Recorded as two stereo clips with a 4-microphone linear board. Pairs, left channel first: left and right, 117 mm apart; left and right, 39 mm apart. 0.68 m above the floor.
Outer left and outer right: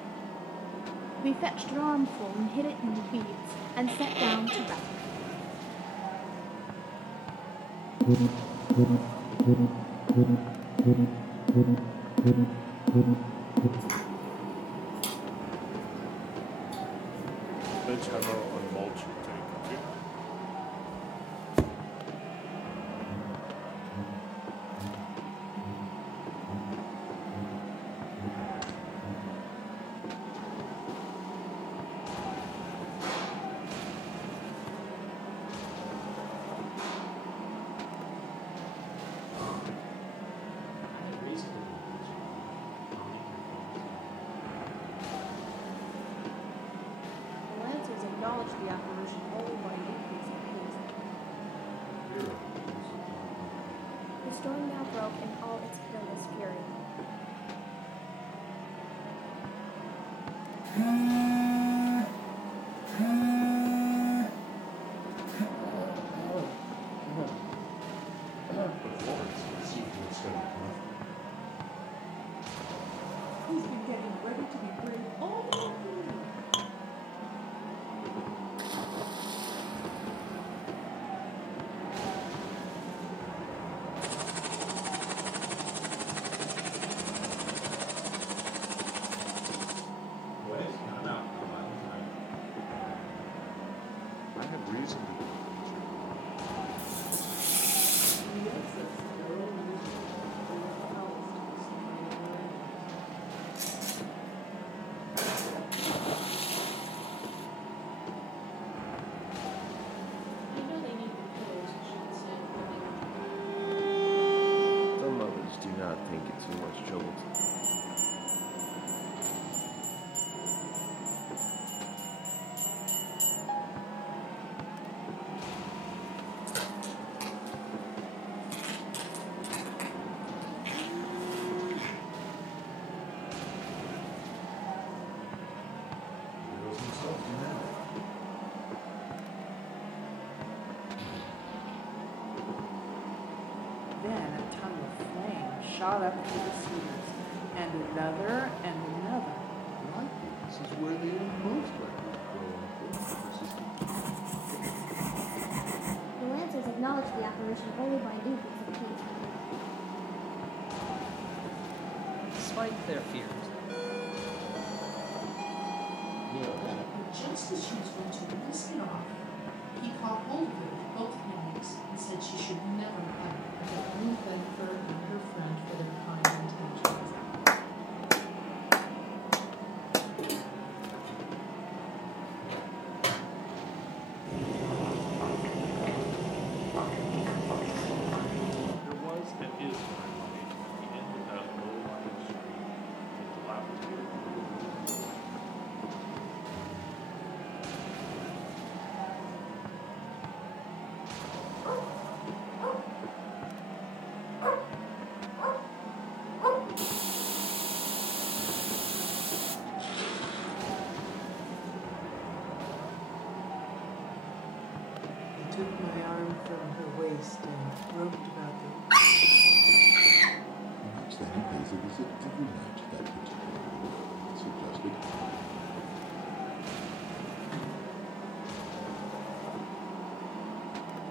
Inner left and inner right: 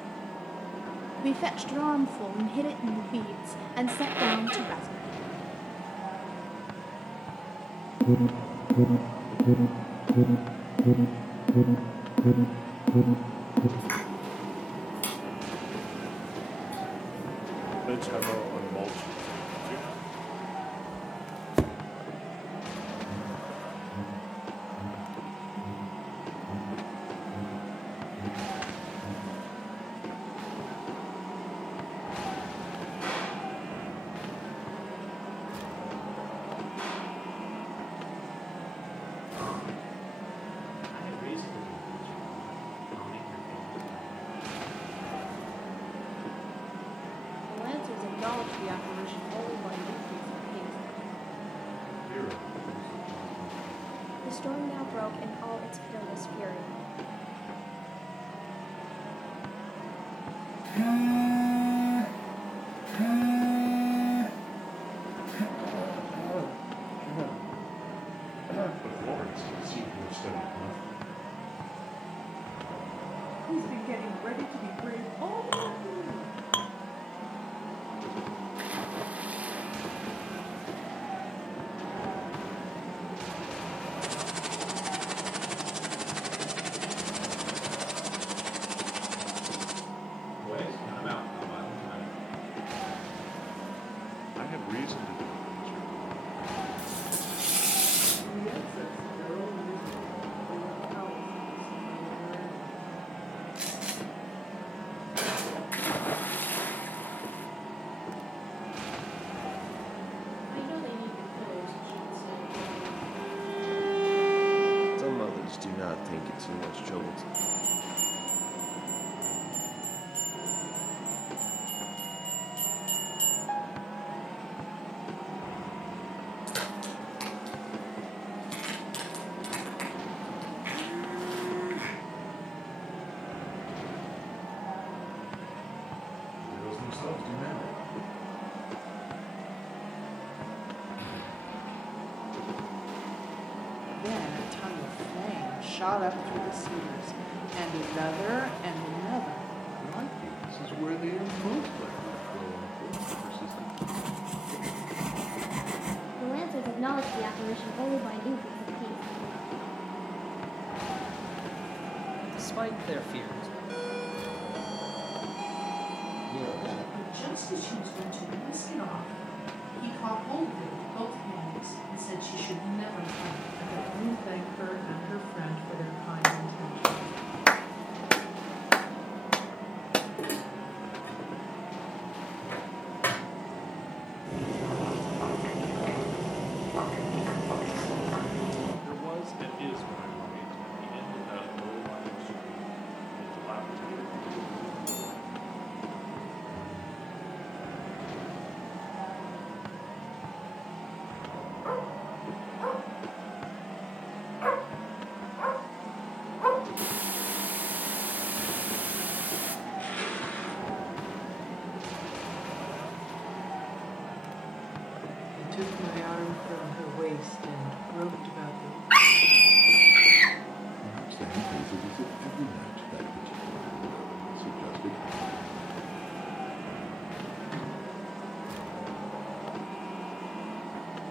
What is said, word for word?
We fetched an armful and hid it in the weeds, and sat down to rest. Sledgehammer on mulch. The storm now broke in all its pitiless fury. He's getting ready to be brave all the way. Do not think it's too much trouble to shot up to the cedars, and another, and another. Right. This is where the improved The Lancers acknowledged the apparition only by movements of peace. Despite their fears. Yeah. Just as she was going to listen off, he caught hold of her with both hands and said she should never come. But only thank her and her friend for their kind intentions. There was and is my right at the end of that low-lying street, a dilapidated building. Took my arm from her waist and roped about her. Same things as if every match that was suggested.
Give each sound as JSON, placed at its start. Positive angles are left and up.
{"t": 1.2, "sound": "a woman speaking", "side_deg": -10, "distance_m": 0.6}
{"t": 3.9, "sound": "a squeak", "side_deg": -80, "distance_m": 0.8}
{"t": 8.0, "sound": "an alarm", "side_deg": 50, "distance_m": 0.8}
{"t": 13.8, "sound": "a pop", "side_deg": 60, "distance_m": 2.5}
{"t": 17.9, "sound": "hammering", "side_deg": 5, "distance_m": 0.8}
{"t": 23.0, "sound": "an alarm", "side_deg": 0, "distance_m": 4.5}
{"t": 28.6, "sound": "snoring", "side_deg": -45, "distance_m": 1.4}
{"t": 33.0, "sound": "a gunshot", "side_deg": 30, "distance_m": 7.0}
{"t": 39.3, "sound": "breathing", "side_deg": -60, "distance_m": 3.5}
{"t": 40.9, "sound": "a man speaking", "side_deg": 40, "distance_m": 3.0}
{"t": 47.5, "sound": "a woman speaking", "side_deg": -30, "distance_m": 1.8}
{"t": 52.1, "sound": "a man speaking", "side_deg": 40, "distance_m": 3.0}
{"t": 54.2, "sound": "a woman speaking", "side_deg": 15, "distance_m": 1.1}
{"t": 60.6, "sound": "a phone buzzing", "side_deg": 25, "distance_m": 6.5}
{"t": 65.5, "sound": "a cough", "side_deg": 45, "distance_m": 0.8}
{"t": 68.8, "sound": "a man speaking", "side_deg": -30, "distance_m": 2.0}
{"t": 73.5, "sound": "a woman speaking", "side_deg": -55, "distance_m": 1.4}
{"t": 75.5, "sound": "a clink", "side_deg": 70, "distance_m": 0.5}
{"t": 78.6, "sound": "a splash", "side_deg": -45, "distance_m": 0.6}
{"t": 84.0, "sound": "typing on a keyboard", "side_deg": -20, "distance_m": 1.4}
{"t": 90.4, "sound": "a man speaking", "side_deg": 25, "distance_m": 8.0}
{"t": 94.4, "sound": "a man speaking", "side_deg": 35, "distance_m": 0.7}
{"t": 96.8, "sound": "a running tap", "side_deg": -20, "distance_m": 4.5}
{"t": 98.2, "sound": "a woman speaking", "side_deg": 55, "distance_m": 1.7}
{"t": 103.5, "sound": "a gunshot", "side_deg": -30, "distance_m": 3.0}
{"t": 105.7, "sound": "a splash", "side_deg": 65, "distance_m": 0.9}
{"t": 110.5, "sound": "a woman speaking", "side_deg": -70, "distance_m": 2.5}
{"t": 113.1, "sound": "a violin", "side_deg": -35, "distance_m": 1.4}
{"t": 115.0, "sound": "a man speaking", "side_deg": 15, "distance_m": 0.8}
{"t": 117.3, "sound": "a bell", "side_deg": 30, "distance_m": 6.0}
{"t": 123.5, "sound": "a piano", "side_deg": 50, "distance_m": 1.0}
{"t": 126.5, "sound": "a crack", "side_deg": 20, "distance_m": 5.5}
{"t": 130.6, "sound": "a blender", "side_deg": -75, "distance_m": 2.5}
{"t": 136.4, "sound": "a man speaking", "side_deg": 25, "distance_m": 6.0}
{"t": 141.0, "sound": "an explosion", "side_deg": 70, "distance_m": 3.0}
{"t": 143.9, "sound": "a woman speaking", "side_deg": -15, "distance_m": 1.6}
{"t": 149.8, "sound": "a man speaking", "side_deg": 35, "distance_m": 1.7}
{"t": 152.9, "sound": "writing", "side_deg": -20, "distance_m": 1.0}
{"t": 156.2, "sound": "a woman speaking", "side_deg": 30, "distance_m": 1.2}
{"t": 162.2, "sound": "a man speaking", "side_deg": -5, "distance_m": 1.2}
{"t": 163.7, "sound": "a doorbell", "side_deg": -10, "distance_m": 1.5}
{"t": 166.9, "sound": "a woman speaking", "side_deg": 45, "distance_m": 6.5}
{"t": 173.6, "sound": "a woman speaking", "side_deg": 50, "distance_m": 2.5}
{"t": 176.2, "sound": "a clap", "side_deg": 30, "distance_m": 0.7}
{"t": 180.2, "sound": "dishes clattering", "side_deg": 80, "distance_m": 2.5}
{"t": 184.2, "sound": "boiling", "side_deg": 5, "distance_m": 3.5}
{"t": 188.8, "sound": "a man speaking", "side_deg": -10, "distance_m": 2.0}
{"t": 194.9, "sound": "a chime", "side_deg": 15, "distance_m": 6.5}
{"t": 196.5, "sound": "a splash", "side_deg": -60, "distance_m": 4.5}
{"t": 201.7, "sound": "a dog barking", "side_deg": 45, "distance_m": 1.7}
{"t": 206.8, "sound": "a hiss", "side_deg": -60, "distance_m": 1.0}
{"t": 209.7, "sound": "crushing", "side_deg": 50, "distance_m": 4.0}
{"t": 215.4, "sound": "a woman speaking", "side_deg": -30, "distance_m": 1.6}
{"t": 218.9, "sound": "a scream", "side_deg": 40, "distance_m": 2.0}
{"t": 220.8, "sound": "a man speaking", "side_deg": -50, "distance_m": 1.8}
{"t": 227.5, "sound": "a snare drum", "side_deg": 10, "distance_m": 6.0}